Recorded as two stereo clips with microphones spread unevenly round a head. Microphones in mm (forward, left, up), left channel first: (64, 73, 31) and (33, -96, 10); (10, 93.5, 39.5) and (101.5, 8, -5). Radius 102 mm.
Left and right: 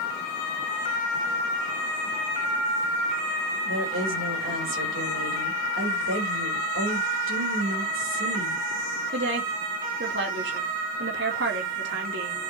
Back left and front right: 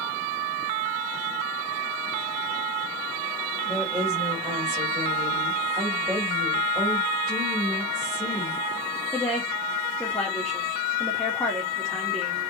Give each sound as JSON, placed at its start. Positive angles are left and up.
{"t": 3.7, "sound": "a woman speaking", "azimuth_deg": -115, "distance_m": 4.5}
{"t": 9.1, "sound": "a woman speaking", "azimuth_deg": -135, "distance_m": 2.0}